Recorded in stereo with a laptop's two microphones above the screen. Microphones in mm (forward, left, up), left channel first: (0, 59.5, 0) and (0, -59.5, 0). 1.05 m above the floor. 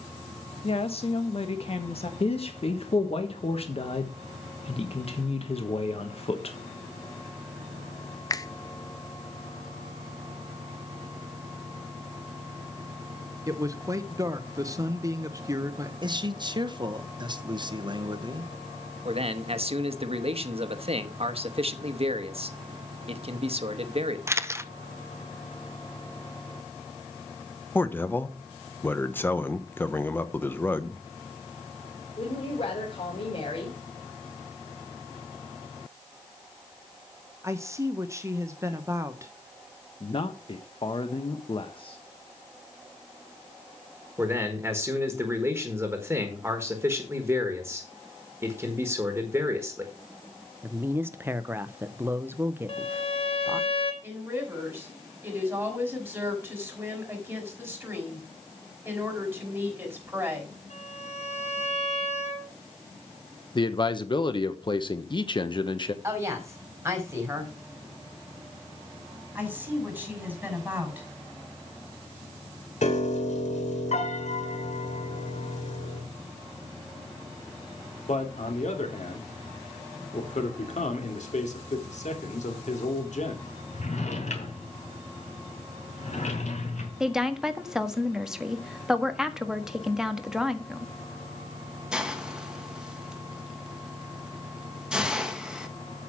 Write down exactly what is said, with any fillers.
Yes, a young lady came this afternoon. His faithful white horse died, and he continued his way on foot. It was quite dark, the sun being obscured by... Is she cheerful? asked Lucy languidly. Or then, as soon as the relations of a thing are sufficiently various, it can be sorted variably. Poor devil, muttered Selwyn, covering him up with his rug. Wouldn't you rather call me Mary? I see what she has been about. Not a farthing less. For then, as soon as the relations of a thing are sufficiently various, it can be sorted variously. The meanest paragraph that blows will give. Thought. In rivers, it is always observed to swim against the stream in order to meet its prey. The advisability of placing each engine in ship. Oh yes, I see her. I see what she has been about. But, on the other hand, what could have become in the space of fifty seconds of his old Jen? They dined by themselves in the nursery, but were afterward taken down to the drawing room.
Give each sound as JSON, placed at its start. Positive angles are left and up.
{"t": 0.6, "sound": "a woman speaking", "side_deg": 55, "distance_m": 1.6}
{"t": 2.2, "sound": "a man speaking", "side_deg": 55, "distance_m": 1.3}
{"t": 8.3, "sound": "a finger snap", "side_deg": 30, "distance_m": 0.6}
{"t": 13.5, "sound": "a man speaking", "side_deg": -30, "distance_m": 0.8}
{"t": 16.0, "sound": "a man speaking", "side_deg": -40, "distance_m": 0.7}
{"t": 19.1, "sound": "a man speaking", "side_deg": -55, "distance_m": 0.9}
{"t": 24.3, "sound": "a camera shutter", "side_deg": -20, "distance_m": 0.6}
{"t": 27.8, "sound": "a man speaking", "side_deg": 15, "distance_m": 0.9}
{"t": 32.2, "sound": "a woman speaking", "side_deg": 55, "distance_m": 3.5}
{"t": 37.4, "sound": "a woman speaking", "side_deg": -25, "distance_m": 0.9}
{"t": 40.0, "sound": "a man speaking", "side_deg": 50, "distance_m": 0.8}
{"t": 44.2, "sound": "a man speaking", "side_deg": -20, "distance_m": 1.2}
{"t": 50.6, "sound": "a woman speaking", "side_deg": -20, "distance_m": 0.6}
{"t": 52.7, "sound": "a violin", "side_deg": 50, "distance_m": 1.6}
{"t": 54.0, "sound": "a woman speaking", "side_deg": -20, "distance_m": 5.5}
{"t": 60.7, "sound": "a violin", "side_deg": 65, "distance_m": 4.0}
{"t": 63.5, "sound": "a man speaking", "side_deg": 40, "distance_m": 0.9}
{"t": 66.0, "sound": "a woman speaking", "side_deg": -25, "distance_m": 5.0}
{"t": 69.3, "sound": "a woman speaking", "side_deg": -15, "distance_m": 6.0}
{"t": 72.8, "sound": "a piano", "side_deg": 75, "distance_m": 2.0}
{"t": 78.1, "sound": "a man speaking", "side_deg": 80, "distance_m": 2.5}
{"t": 83.7, "sound": "a drawer", "side_deg": 80, "distance_m": 3.0}
{"t": 87.0, "sound": "a woman speaking", "side_deg": -5, "distance_m": 1.5}
{"t": 91.9, "sound": "a hiss", "side_deg": -5, "distance_m": 1.6}